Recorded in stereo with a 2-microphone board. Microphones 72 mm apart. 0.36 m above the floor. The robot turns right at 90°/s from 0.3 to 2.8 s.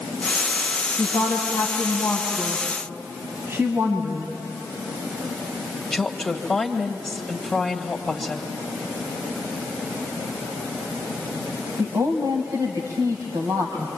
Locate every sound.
1.0 s a woman speaking: 50° left (ahead or behind), 3 m; by 4.3 s 35° right (ahead or behind), 3 m
5.9 s a woman speaking: 5° left (ahead or behind), 1.9 m
11.8 s a woman speaking: 55° right (ahead or behind), 2.5 m